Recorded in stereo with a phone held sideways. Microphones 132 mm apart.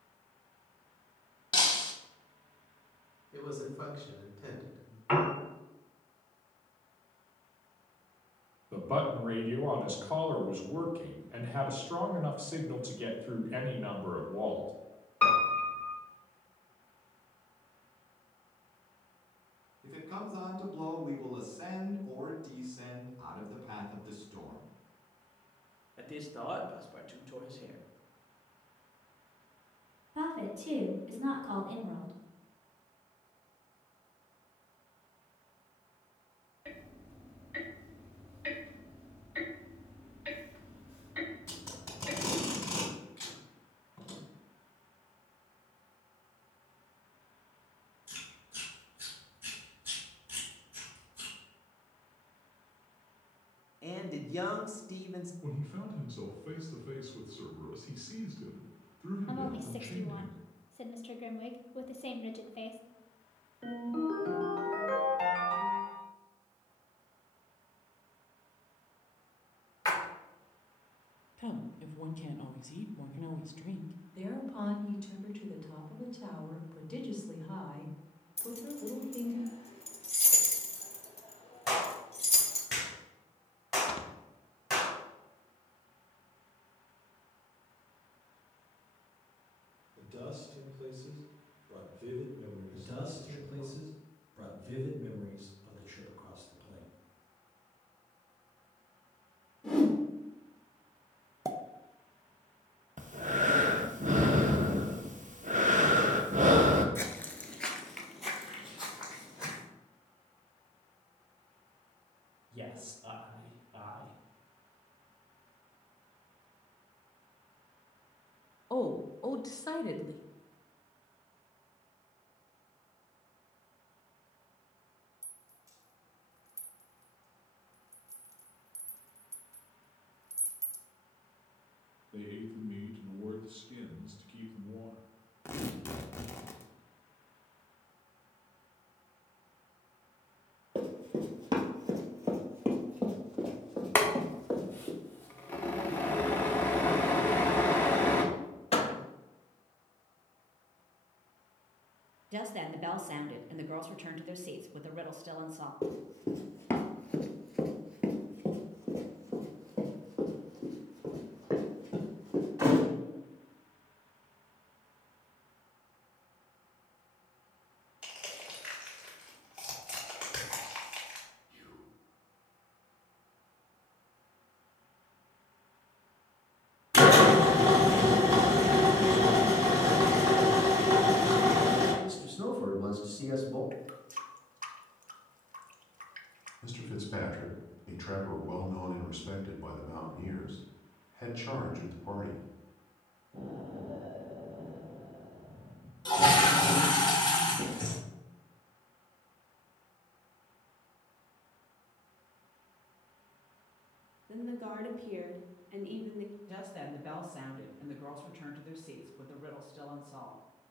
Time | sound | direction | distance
1.5 | breaking glass | 35° left (ahead or behind) | 1.0 m
3.3 | a man speaking | 20° left (ahead or behind) | 2.5 m
5.1 | a piano | 10° right (ahead or behind) | 2.5 m
8.7 | a man speaking | 15° right (ahead or behind) | 1.9 m
15.2 | a piano | 10° left (ahead or behind) | 2 m
19.8 | a man speaking | 35° right (ahead or behind) | 2.5 m
26.0 | a man speaking | 5° left (ahead or behind) | 1.4 m
30.1 | a woman speaking | 55° right (ahead or behind) | 1.7 m
36.6 | ticking | 15° right (ahead or behind) | 1.4 m
41.5 | tape being pulled | 20° left (ahead or behind) | 2.5 m
48.1 | chewing | 15° right (ahead or behind) | 3 m
53.8 | a man speaking | 20° left (ahead or behind) | 1.0 m
55.4 | a man speaking | 10° right (ahead or behind) | 2.5 m
59.3 | a woman speaking | 50° left (ahead or behind) | 0.8 m
63.6 | a ringtone | centre (ahead or behind) | 2.0 m
69.8 | a splash | 25° left (ahead or behind) | 1.1 m
71.4 | a woman speaking | 70° left (ahead or behind) | 0.7 m
74.2 | a woman speaking | 10° left (ahead or behind) | 1.5 m
78.4 | keys jangling | 50° left (ahead or behind) | 0.9 m
81.7 | a clap | centre (ahead or behind) | 3 m
83.9 | snoring | 45° left (ahead or behind) | 0.6 m
90.0 | a man speaking | 45° right (ahead or behind) | 1.6 m
92.7 | a man speaking | 20° right (ahead or behind) | 3 m
99.6 | a whoosh | 5° left (ahead or behind) | 1.3 m
101.5 | a pop | 25° right (ahead or behind) | 0.6 m
103.0 | breathing | 70° right (ahead or behind) | 0.7 m
107.0 | footsteps | 20° left (ahead or behind) | 0.8 m
112.5 | a man speaking | 40° right (ahead or behind) | 1.5 m
118.7 | a woman speaking | 25° left (ahead or behind) | 0.7 m
125.2 | a rattle | 25° right (ahead or behind) | 0.6 m
132.1 | a man speaking | 40° right (ahead or behind) | 1.3 m
135.4 | tearing paper | 20° left (ahead or behind) | 0.5 m
140.8 | running footsteps | 45° right (ahead or behind) | 1.1 m
143.9 | boiling | 15° left (ahead or behind) | 0.9 m
148.7 | a door slam | 50° left (ahead or behind) | 0.6 m
152.3 | a woman speaking | 65° right (ahead or behind) | 0.7 m
155.8 | running footsteps | 25° left (ahead or behind) | 1.2 m
162.6 | a thud | 20° right (ahead or behind) | 2.5 m
168.0 | crushing | 5° right (ahead or behind) | 1.8 m
171.5 | whispering | 15° right (ahead or behind) | 3 m
176.9 | a drill | 25° right (ahead or behind) | 2 m
182.0 | a man speaking | 30° right (ahead or behind) | 3.5 m
183.7 | a running tap | 85° right | 0.6 m
186.6 | a man speaking | 20° left (ahead or behind) | 2 m
193.3 | an explosion | 50° right (ahead or behind) | 1.5 m
196.1 | a toilet flushing | 35° left (ahead or behind) | 1.0 m
197.6 | writing | 10° right (ahead or behind) | 2.5 m
204.3 | a woman speaking | 70° right (ahead or behind) | 1.1 m
206.5 | a woman speaking | 10° right (ahead or behind) | 1.1 m